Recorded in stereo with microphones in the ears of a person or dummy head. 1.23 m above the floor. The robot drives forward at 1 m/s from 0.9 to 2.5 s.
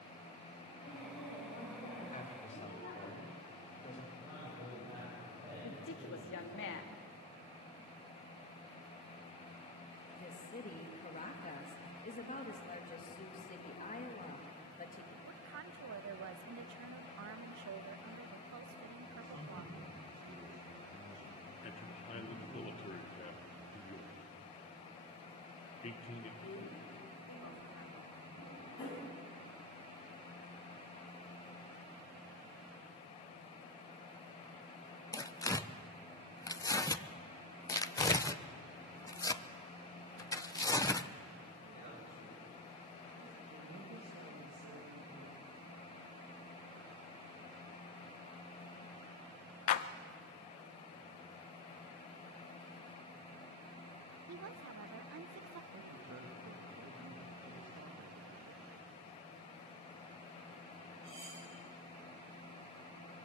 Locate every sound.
0.8 s a woman speaking: 35° left (ahead or behind), 6 m; by 3.1 s 45° left (ahead or behind), 4.5 m
2.1 s a man speaking: 30° left (ahead or behind), 2.5 m; by 4.0 s 25° left (ahead or behind), 3 m
4.1 s a man speaking: 15° right (ahead or behind), 7 m
5.6 s a woman speaking: 70° left (ahead or behind), 1.8 m
10.1 s a woman speaking: 35° left (ahead or behind), 2.5 m
15.2 s a woman speaking: 75° right (ahead or behind), 0.9 m
19.1 s a man speaking: 85° right, 9 m
21.6 s a man speaking: 35° left (ahead or behind), 1.3 m
26.4 s a woman speaking: 75° left (ahead or behind), 5.5 m
28.3 s a drawer: 25° left (ahead or behind), 6 m
35.1 s tearing paper: 15° left (ahead or behind), 0.7 m
41.6 s a man speaking: 45° right (ahead or behind), 6 m
43.5 s a woman speaking: 75° right (ahead or behind), 2.5 m
49.7 s a clap: 40° left (ahead or behind), 0.6 m
54.3 s a woman speaking: 65° right (ahead or behind), 0.8 m
55.7 s a man speaking: 65° right (ahead or behind), 1.9 m
61.0 s cutlery clinking: 70° right (ahead or behind), 9 m